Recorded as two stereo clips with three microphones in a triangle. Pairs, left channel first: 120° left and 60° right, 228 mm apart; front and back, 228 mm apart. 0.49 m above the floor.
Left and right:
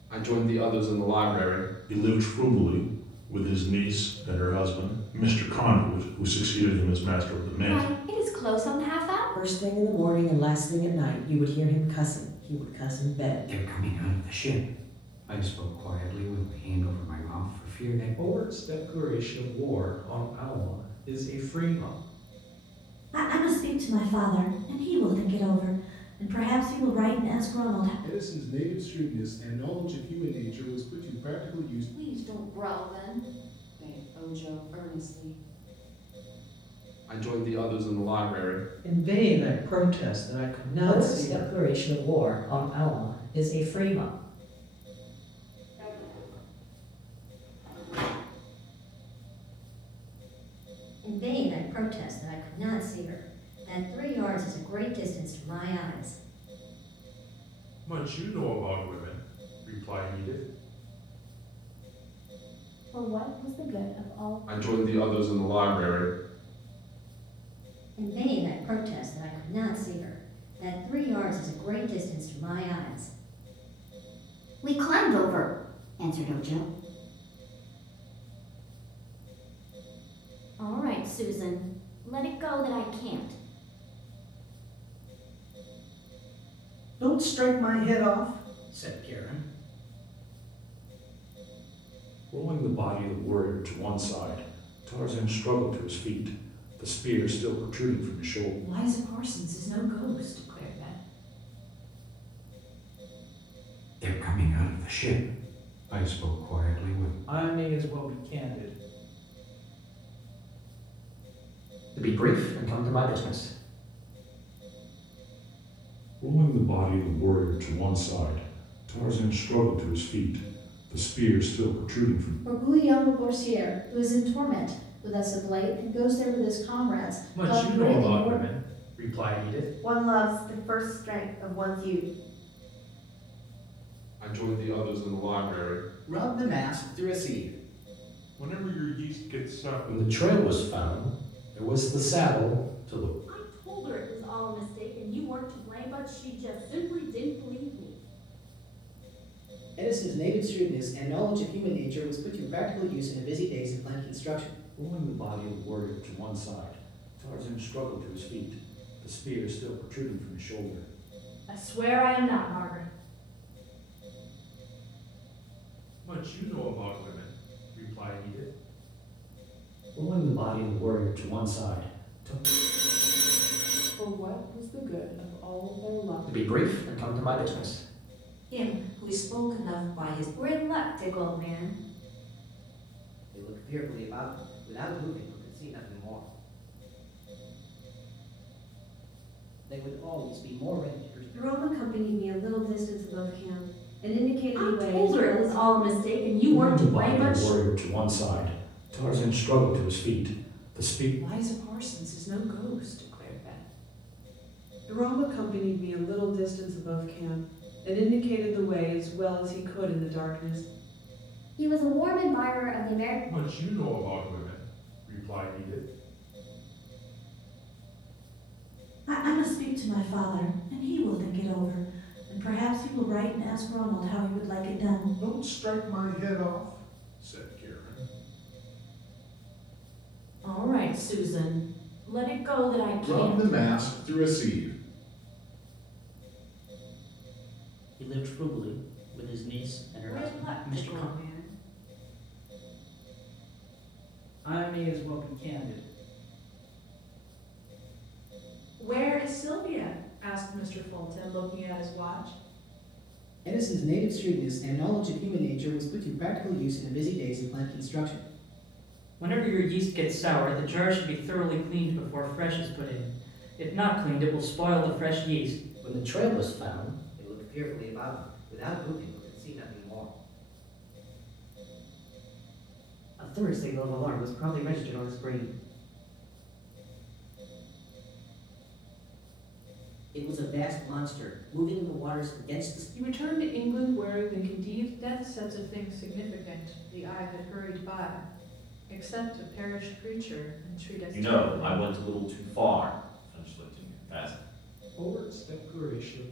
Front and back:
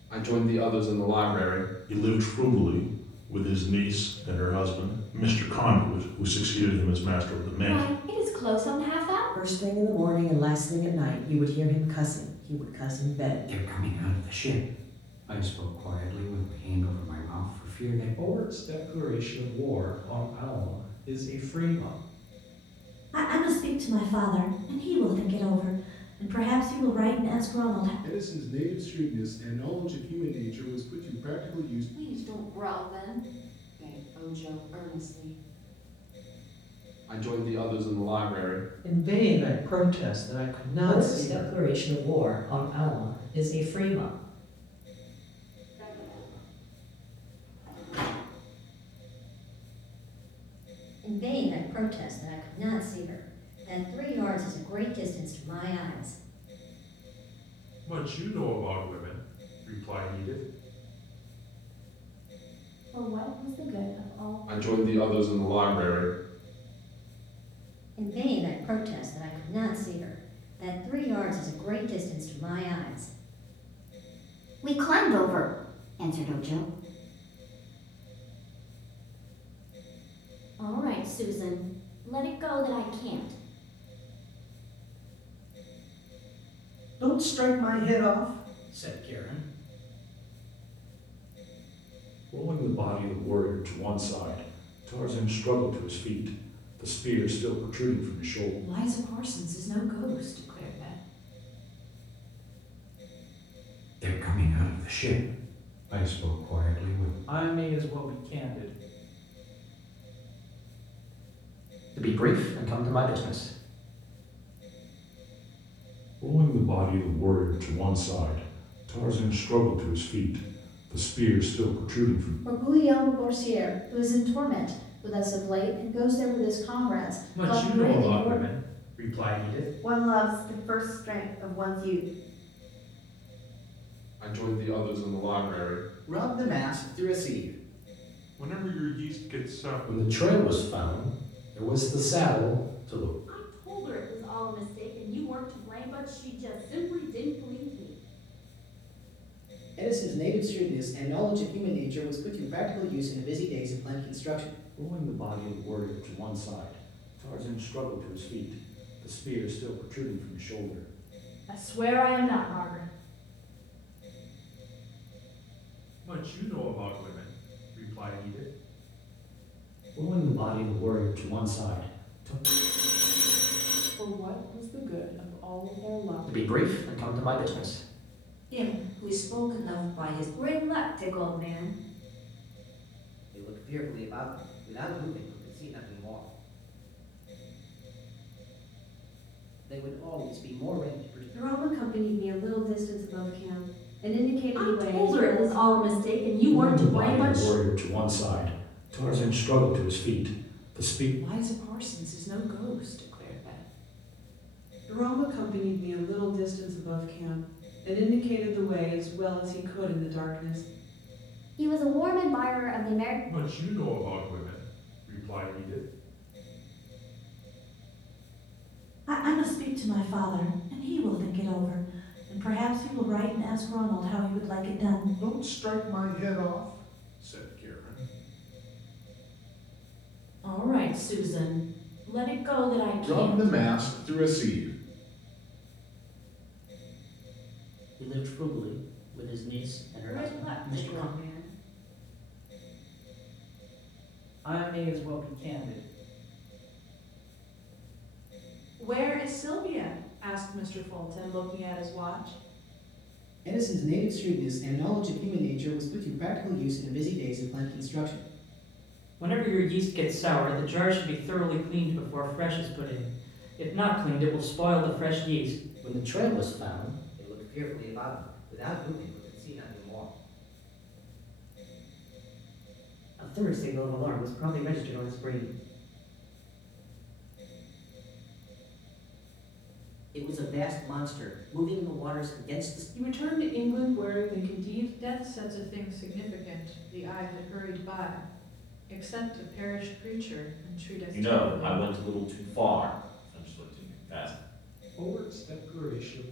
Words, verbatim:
I joined the others in the library. He lived frugally with his niece and her husband, Mister Conduit, who succeeded him as master of the manor. Why, it is close on half hour. First thing in the morning and last thing at night, you would hear him cussing. He would cuss in bed. They're coming out of the ship. I spoke quietly with a hand over my mouth for fear that Bulwark's declaration of war on Alma is a free one. I, I must speak to my father, and he will think it over. And perhaps he will write and ask Ronald. Edison's native shrewdness and knowledge of human nature was put to practical use. Please don't growl then, begged Ojo earnestly. I joined the others in the library. In vain I protest that I could not Bulwark's see her. Declaration of war on Alma is a free one. In vain I protest that I could not see her. That three yards is a great distance to my eyes. Much you know about women, replied Edith. For what was the good of all? I joined the others in the library. In vain I protest that I could not see her. That three yards is a great distance to my eyes. We climbed over, answered Ojo. All right, Susan. Let it go that I can't. Don't strike my head off, said Karen. Rolling the body of the warrior to one side, Tarzan struggled to his feet, the spear still protruding from his shoulder. Liza Parsons is no ghost, declared Beth. They're coming out of the ship. I spoke quietly with... I may as well be candid. To be brief and come to my business. Rolling the body of the warrior to one side, Tarzan struggled to his feet, the spear still protruding from... For Guillaume Boursier, who is in torment with us of late and goes there with his comrades. Much you know about women, replied Edith. One loves the first strength of one's youth. I joined the others in the library. Rub the mask through a sieve. Whenever your yeast gets up... When the trail was found, there was the saddle to look. I told her it was all a mistake and you weren't to blame, but she just simply didn't believe me. Edison's native shrewdness and knowledge of human nature was put to practical use in the busy days of plant construction. Rolling the body of the warrior to one side, Tarzan struggled to his feet, the spear still protruding from his shoulder. I swear I am not, Margaret. Much you know about women, replied Edith. Rolling the body of the warrior to one side. To For what was the good of all their love? To be brief and come to my business. Him who is spoken of by his reluctant old man. They looked fearfully about them. Without moving, we could see nothing more. They would always be more ready to pursue. Jerome accompanied me a little distance above camp and indicated the way. I told her it was all a mistake and you weren't to blame, but the warrior to one side. Tarzan struggled to his feet. The speak. Liza Parsons is no ghost, declared Beth. Jerome accompanied me a little distance above camp and indicated the way as well as he could in the darkness. He was a warm admirer of the American. Much you know about women, replied Edith. I, I must speak to my father, and he will think it over. And perhaps he will write and ask Ronald how he would like it done. Don't strike my head off, said Karen. All right, Susan. Let it go that I can't. Rub the mask through a sieve. He lived frugally with his niece and her husband, Mister Conduit. I may as well be candid. Where is Sylvia? Asked Mister Fulton, looking at his watch. Edison's native shrewdness and knowledge of human nature was put to practical use in the busy days of plant construction. Whenever your yeast gets sour, the jar should be thoroughly cleaned before fresh is put in. If not cleaned, it will spoil the fresh yeast. When the trail was found, they looked fearfully about them. Without moving, we could see nothing more. A third signal of alarm was promptly registered on his brain. It was a vast monster, moving in the waters against the... He returned to England wearing the Candide death sense of things significant the eye had hurried by, except a perished creature and treat us... You know, I went a little too far, essentially, to confess. Bulwark's declaration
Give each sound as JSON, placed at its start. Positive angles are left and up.
{"t": 0.1, "sound": "a man speaking", "azimuth_deg": -35, "distance_m": 1.2}
{"t": 1.9, "sound": "a man speaking", "azimuth_deg": -50, "distance_m": 1.0}
{"t": 7.7, "sound": "a woman speaking", "azimuth_deg": -150, "distance_m": 0.7}
{"t": 9.3, "sound": "a woman speaking", "azimuth_deg": 130, "distance_m": 0.7}
{"t": 13.5, "sound": "a man speaking", "azimuth_deg": -140, "distance_m": 0.8}
{"t": 18.2, "sound": "a man speaking", "azimuth_deg": -30, "distance_m": 1.7}
{"t": 23.1, "sound": "a woman speaking", "azimuth_deg": -20, "distance_m": 1.3}
{"t": 28.0, "sound": "a man speaking", "azimuth_deg": 90, "distance_m": 1.0}
{"t": 31.9, "sound": "a woman speaking", "azimuth_deg": -115, "distance_m": 1.0}
{"t": 37.1, "sound": "a man speaking", "azimuth_deg": -150, "distance_m": 0.8}
{"t": 38.8, "sound": "a woman speaking", "azimuth_deg": -60, "distance_m": 1.2}
{"t": 40.9, "sound": "a man speaking", "azimuth_deg": 165, "distance_m": 1.1}
{"t": 45.8, "sound": "a drawer", "azimuth_deg": 15, "distance_m": 2.0}
{"t": 51.0, "sound": "a woman speaking", "azimuth_deg": -45, "distance_m": 1.5}
{"t": 57.9, "sound": "a man speaking", "azimuth_deg": 50, "distance_m": 0.9}
{"t": 62.9, "sound": "a woman speaking", "azimuth_deg": 165, "distance_m": 1.0}
{"t": 64.5, "sound": "a man speaking", "azimuth_deg": 40, "distance_m": 1.6}
{"t": 68.0, "sound": "a woman speaking", "azimuth_deg": -95, "distance_m": 1.1}
{"t": 74.6, "sound": "a woman speaking", "azimuth_deg": 85, "distance_m": 0.8}
{"t": 80.6, "sound": "a woman speaking", "azimuth_deg": 45, "distance_m": 0.7}
{"t": 87.0, "sound": "a man speaking", "azimuth_deg": -10, "distance_m": 1.9}
{"t": 92.3, "sound": "a man speaking", "azimuth_deg": 30, "distance_m": 1.3}
{"t": 98.6, "sound": "a woman speaking", "azimuth_deg": -40, "distance_m": 0.8}
{"t": 104.0, "sound": "a man speaking", "azimuth_deg": 20, "distance_m": 2.0}
{"t": 107.3, "sound": "a woman speaking", "azimuth_deg": -25, "distance_m": 0.7}
{"t": 112.0, "sound": "a man speaking", "azimuth_deg": 85, "distance_m": 0.7}
{"t": 116.2, "sound": "a man speaking", "azimuth_deg": 120, "distance_m": 1.5}
{"t": 122.5, "sound": "a woman speaking", "azimuth_deg": -70, "distance_m": 1.3}
{"t": 127.3, "sound": "a man speaking", "azimuth_deg": 10, "distance_m": 1.8}
{"t": 129.8, "sound": "a woman speaking", "azimuth_deg": -55, "distance_m": 1.4}
{"t": 134.2, "sound": "a man speaking", "azimuth_deg": -35, "distance_m": 1.5}
{"t": 136.1, "sound": "a man speaking", "azimuth_deg": -60, "distance_m": 1.6}
{"t": 138.4, "sound": "a man speaking", "azimuth_deg": 90, "distance_m": 0.9}
{"t": 139.9, "sound": "a man speaking", "azimuth_deg": -60, "distance_m": 1.2}
{"t": 143.3, "sound": "a woman speaking", "azimuth_deg": -10, "distance_m": 0.8}
{"t": 149.8, "sound": "a man speaking", "azimuth_deg": -30, "distance_m": 1.5}
{"t": 154.8, "sound": "a man speaking", "azimuth_deg": -45, "distance_m": 1.4}
{"t": 161.5, "sound": "a woman speaking", "azimuth_deg": 35, "distance_m": 1.0}
{"t": 166.0, "sound": "a man speaking", "azimuth_deg": 80, "distance_m": 0.8}
{"t": 170.0, "sound": "a man speaking", "azimuth_deg": 15, "distance_m": 1.5}
{"t": 172.4, "sound": "a phone ringing", "azimuth_deg": -65, "distance_m": 1.0}
{"t": 174.0, "sound": "a woman speaking", "azimuth_deg": 165, "distance_m": 0.7}
{"t": 176.3, "sound": "a man speaking", "azimuth_deg": -30, "distance_m": 0.7}
{"t": 178.5, "sound": "a woman speaking", "azimuth_deg": 5, "distance_m": 1.8}
{"t": 180.4, "sound": "a woman speaking", "azimuth_deg": -20, "distance_m": 2.0}
{"t": 183.3, "sound": "a man speaking", "azimuth_deg": -25, "distance_m": 0.8}
{"t": 189.7, "sound": "a man speaking", "azimuth_deg": -95, "distance_m": 0.8}
{"t": 191.3, "sound": "a woman speaking", "azimuth_deg": -65, "distance_m": 1.3}
{"t": 194.6, "sound": "a woman speaking", "azimuth_deg": 175, "distance_m": 1.1}
{"t": 196.5, "sound": "a man speaking", "azimuth_deg": -20, "distance_m": 1.9}
{"t": 201.2, "sound": "a woman speaking", "azimuth_deg": -125, "distance_m": 0.9}
{"t": 204.9, "sound": "a woman speaking", "azimuth_deg": -10, "distance_m": 1.8}
{"t": 211.6, "sound": "a woman speaking", "azimuth_deg": 95, "distance_m": 0.9}
{"t": 213.3, "sound": "a man speaking", "azimuth_deg": 5, "distance_m": 1.3}
{"t": 219.1, "sound": "a woman speaking", "azimuth_deg": 85, "distance_m": 0.9}
{"t": 225.2, "sound": "a man speaking", "azimuth_deg": -35, "distance_m": 1.4}
{"t": 230.4, "sound": "a woman speaking", "azimuth_deg": -25, "distance_m": 1.6}
{"t": 233.0, "sound": "a man speaking", "azimuth_deg": 95, "distance_m": 1.1}
{"t": 238.0, "sound": "a man speaking", "azimuth_deg": -160, "distance_m": 0.7}
{"t": 240.1, "sound": "a woman speaking", "azimuth_deg": -20, "distance_m": 1.9}
{"t": 244.4, "sound": "a woman speaking", "azimuth_deg": 100, "distance_m": 1.3}
{"t": 248.8, "sound": "a woman speaking", "azimuth_deg": 120, "distance_m": 1.3}
{"t": 253.4, "sound": "a man speaking", "azimuth_deg": 170, "distance_m": 1.3}
{"t": 259.2, "sound": "a man speaking", "azimuth_deg": -50, "distance_m": 1.0}
{"t": 265.8, "sound": "a man speaking", "azimuth_deg": -145, "distance_m": 1.1}
{"t": 267.2, "sound": "a man speaking", "azimuth_deg": 25, "distance_m": 1.9}
{"t": 273.2, "sound": "a man speaking", "azimuth_deg": 0, "distance_m": 1.8}
{"t": 280.1, "sound": "a man speaking", "azimuth_deg": -75, "distance_m": 1.3}
{"t": 282.9, "sound": "a woman speaking", "azimuth_deg": -45, "distance_m": 1.3}
{"t": 285.0, "sound": "a woman speaking", "azimuth_deg": 45, "distance_m": 1.1}
{"t": 291.1, "sound": "a man speaking", "azimuth_deg": -30, "distance_m": 2.0}
{"t": 295.0, "sound": "a man speaking", "azimuth_deg": 55, "distance_m": 1.3}